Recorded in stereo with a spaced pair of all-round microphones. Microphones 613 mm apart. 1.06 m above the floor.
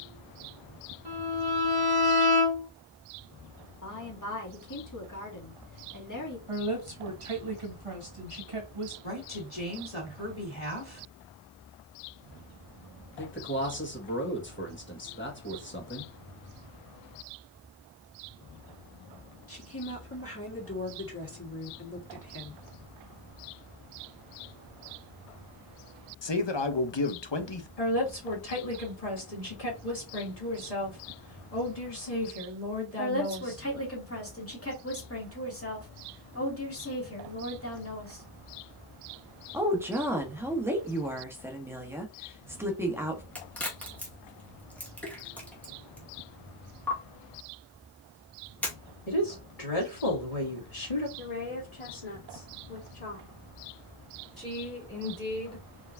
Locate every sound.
1.1 s a violin: 35° right (ahead or behind), 1.4 m
3.8 s a woman speaking: 30° left (ahead or behind), 2.5 m
6.5 s a woman speaking: 55° right (ahead or behind), 1.8 m
9.0 s a woman speaking: 70° left (ahead or behind), 3 m
13.2 s a man speaking: 20° left (ahead or behind), 1.6 m
19.5 s a woman speaking: 20° left (ahead or behind), 1.7 m
26.2 s a man speaking: 45° left (ahead or behind), 0.9 m
27.8 s a woman speaking: 75° left (ahead or behind), 2.5 m
33.0 s a woman speaking: 20° left (ahead or behind), 2.5 m
39.5 s a woman speaking: 5° right (ahead or behind), 1.3 m
43.4 s a crack: 5° left (ahead or behind), 1.7 m
49.1 s a woman speaking: 75° left (ahead or behind), 2.5 m
51.2 s a woman speaking: 75° left (ahead or behind), 2.5 m
54.4 s a woman speaking: 5° left (ahead or behind), 3 m